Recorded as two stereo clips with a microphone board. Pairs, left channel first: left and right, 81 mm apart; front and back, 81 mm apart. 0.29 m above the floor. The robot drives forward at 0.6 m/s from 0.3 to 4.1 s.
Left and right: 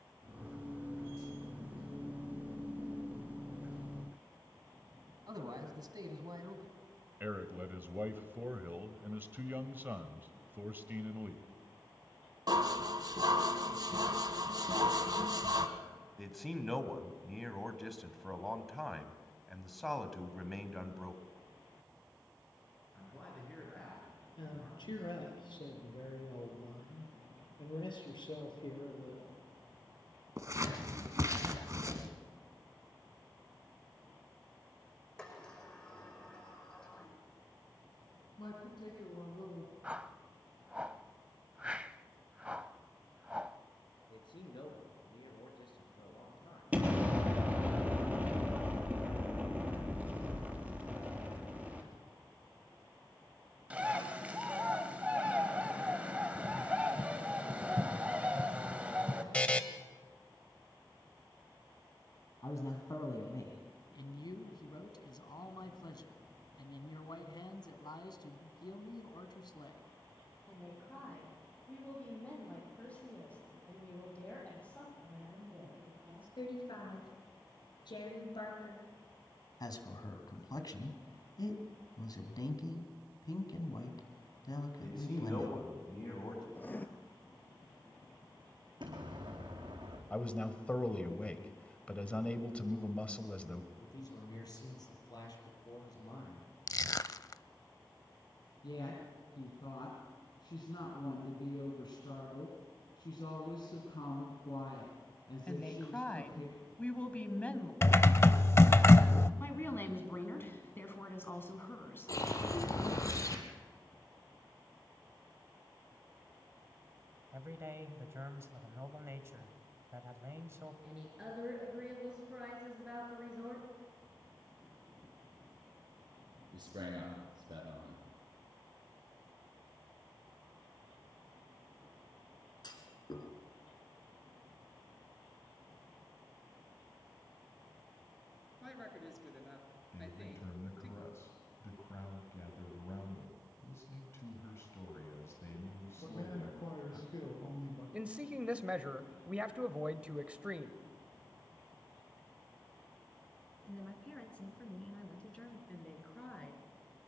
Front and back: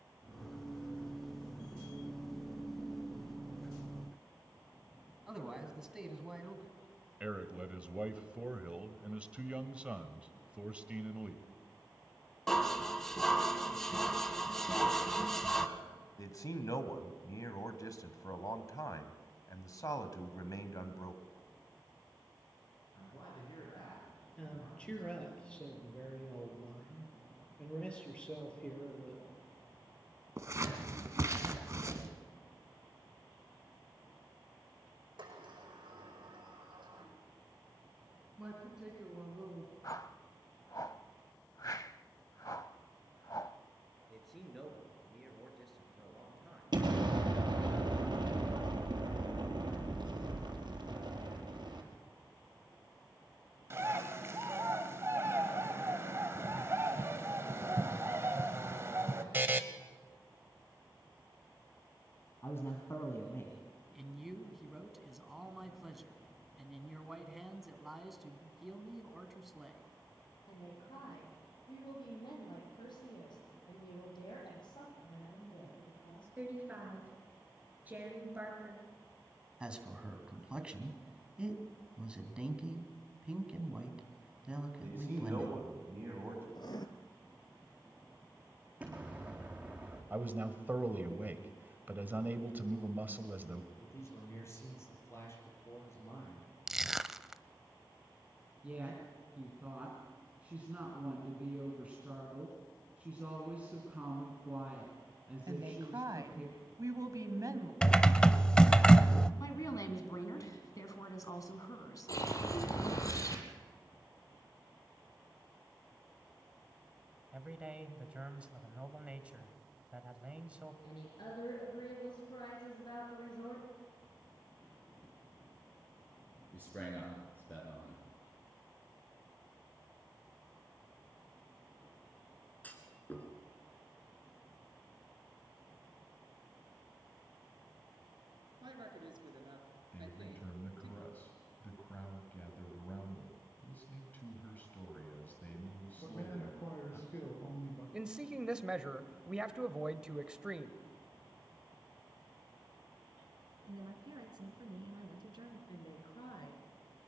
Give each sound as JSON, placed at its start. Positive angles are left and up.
{"t": 5.3, "sound": "a man speaking", "azimuth_deg": -100, "distance_m": 2.5}
{"t": 7.2, "sound": "a man speaking", "azimuth_deg": -125, "distance_m": 1.3}
{"t": 12.5, "sound": "dishes clattering", "azimuth_deg": -85, "distance_m": 1.5}
{"t": 16.2, "sound": "a man speaking", "azimuth_deg": 0, "distance_m": 1.7}
{"t": 22.9, "sound": "a man speaking", "azimuth_deg": 15, "distance_m": 5.0}
{"t": 24.4, "sound": "a man speaking", "azimuth_deg": 75, "distance_m": 5.0}
{"t": 30.4, "sound": "scissors", "azimuth_deg": -135, "distance_m": 1.9}
{"t": 35.2, "sound": "a sliding door", "azimuth_deg": 170, "distance_m": 5.5}
{"t": 38.4, "sound": "a woman speaking", "azimuth_deg": 100, "distance_m": 3.5}
{"t": 39.8, "sound": "a whoosh", "azimuth_deg": -20, "distance_m": 0.6}
{"t": 44.1, "sound": "a man speaking", "azimuth_deg": 85, "distance_m": 4.0}
{"t": 46.7, "sound": "an explosion", "azimuth_deg": -160, "distance_m": 3.5}
{"t": 53.7, "sound": "a bird", "azimuth_deg": -150, "distance_m": 1.7}
{"t": 59.3, "sound": "a buzzer", "azimuth_deg": 150, "distance_m": 1.1}
{"t": 62.4, "sound": "a man speaking", "azimuth_deg": 55, "distance_m": 2.0}
{"t": 63.9, "sound": "a man speaking", "azimuth_deg": 90, "distance_m": 2.0}
{"t": 70.5, "sound": "a woman speaking", "azimuth_deg": 20, "distance_m": 9.5}
{"t": 75.0, "sound": "a woman speaking", "azimuth_deg": -20, "distance_m": 8.5}
{"t": 76.4, "sound": "a woman speaking", "azimuth_deg": 110, "distance_m": 6.0}
{"t": 79.6, "sound": "a man speaking", "azimuth_deg": 105, "distance_m": 2.5}
{"t": 84.8, "sound": "a man speaking", "azimuth_deg": 115, "distance_m": 9.5}
{"t": 86.5, "sound": "writing", "azimuth_deg": 25, "distance_m": 1.2}
{"t": 88.8, "sound": "an explosion", "azimuth_deg": -105, "distance_m": 4.0}
{"t": 90.1, "sound": "a man speaking", "azimuth_deg": 150, "distance_m": 1.6}
{"t": 93.8, "sound": "a man speaking", "azimuth_deg": 55, "distance_m": 6.0}
{"t": 96.7, "sound": "crushing", "azimuth_deg": 95, "distance_m": 0.5}
{"t": 98.6, "sound": "a woman speaking", "azimuth_deg": 105, "distance_m": 3.5}
{"t": 105.5, "sound": "a woman speaking", "azimuth_deg": 160, "distance_m": 1.8}
{"t": 107.8, "sound": "typing on a keyboard", "azimuth_deg": 70, "distance_m": 0.7}
{"t": 109.4, "sound": "a woman speaking", "azimuth_deg": 35, "distance_m": 3.0}
{"t": 112.1, "sound": "a whoosh", "azimuth_deg": 45, "distance_m": 2.0}
{"t": 117.3, "sound": "a man speaking", "azimuth_deg": -115, "distance_m": 1.7}
{"t": 120.8, "sound": "a woman speaking", "azimuth_deg": -10, "distance_m": 4.0}
{"t": 126.5, "sound": "a man speaking", "azimuth_deg": -70, "distance_m": 4.0}
{"t": 132.6, "sound": "a clunk", "azimuth_deg": 70, "distance_m": 3.0}
{"t": 138.6, "sound": "a woman speaking", "azimuth_deg": 180, "distance_m": 4.5}
{"t": 139.9, "sound": "a man speaking", "azimuth_deg": 55, "distance_m": 2.0}
{"t": 146.0, "sound": "a man speaking", "azimuth_deg": 55, "distance_m": 5.5}
{"t": 147.9, "sound": "a man speaking", "azimuth_deg": -125, "distance_m": 0.9}
{"t": 153.6, "sound": "a woman speaking", "azimuth_deg": 165, "distance_m": 3.0}
{"t": 155.7, "sound": "a woman speaking", "azimuth_deg": 15, "distance_m": 3.5}